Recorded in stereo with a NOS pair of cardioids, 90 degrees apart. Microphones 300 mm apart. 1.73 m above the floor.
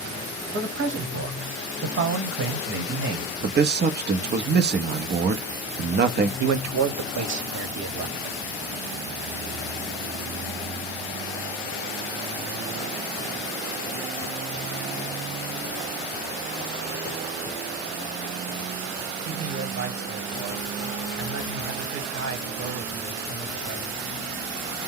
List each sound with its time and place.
0.5 s a man speaking: 45° right, 1.3 m
3.4 s a man speaking: 35° right, 0.6 m
6.4 s a man speaking: 60° right, 1.1 m
19.2 s a man speaking: 50° right, 1.3 m